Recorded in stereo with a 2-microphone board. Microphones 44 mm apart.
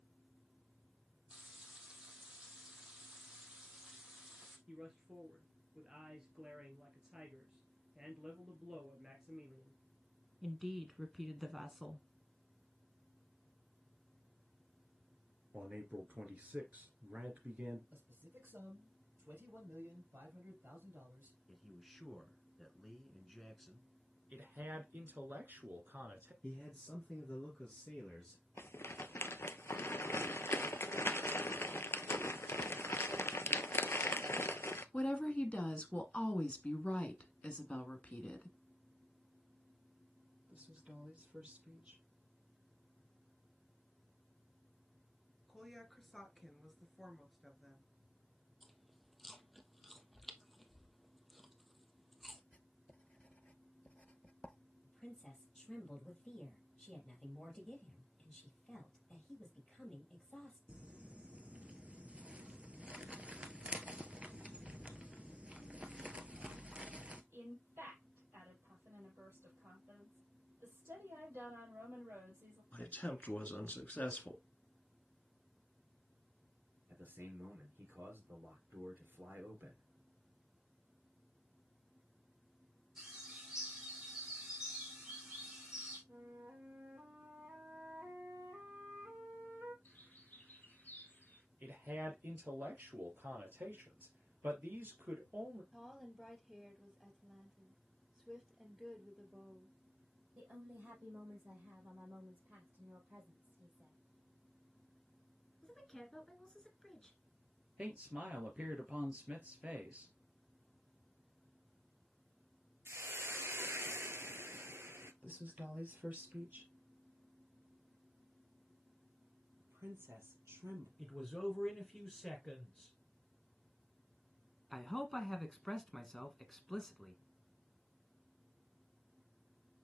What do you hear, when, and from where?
1.3 s frying: 25° right (ahead or behind), 4.5 m
4.7 s a man speaking: 15° right (ahead or behind), 2 m
10.4 s a woman speaking: 5° right (ahead or behind), 1.1 m
15.5 s a man speaking: 35° right (ahead or behind), 2.5 m
17.9 s a man speaking: 50° right (ahead or behind), 3 m
21.5 s a man speaking: centre (ahead or behind), 1.7 m
24.3 s a man speaking: 45° right (ahead or behind), 1.6 m
26.4 s a man speaking: 10° left (ahead or behind), 2.5 m
28.6 s a rattle: 70° left (ahead or behind), 0.5 m
34.9 s a woman speaking: 30° left (ahead or behind), 1.2 m
40.5 s a woman speaking: 30° right (ahead or behind), 4.5 m
45.5 s a woman speaking: centre (ahead or behind), 2 m
48.6 s chewing: 5° left (ahead or behind), 0.9 m
52.5 s writing: 35° left (ahead or behind), 0.5 m
54.8 s a woman speaking: 10° left (ahead or behind), 4 m
60.7 s crumpling: 30° right (ahead or behind), 0.9 m
67.3 s a woman speaking: 60° right (ahead or behind), 4 m
72.7 s a man speaking: 35° left (ahead or behind), 1.5 m
76.9 s a man speaking: 50° right (ahead or behind), 3 m
83.0 s a bird: 15° right (ahead or behind), 3 m
86.1 s a flute: 35° right (ahead or behind), 1.6 m
89.8 s a bird: 40° left (ahead or behind), 3 m
91.6 s a man speaking: 45° right (ahead or behind), 2.5 m
95.7 s a woman speaking: 10° right (ahead or behind), 2.5 m
100.3 s a woman speaking: 35° right (ahead or behind), 4.5 m
105.6 s a woman speaking: 15° left (ahead or behind), 2.5 m
107.8 s a man speaking: 35° right (ahead or behind), 2.5 m
112.8 s a hiss: 70° right (ahead or behind), 0.6 m
115.2 s a woman speaking: 45° right (ahead or behind), 3.5 m
119.6 s a woman speaking: 65° right (ahead or behind), 3.5 m
121.0 s a man speaking: 15° left (ahead or behind), 1.9 m
124.7 s a man speaking: 10° left (ahead or behind), 1.0 m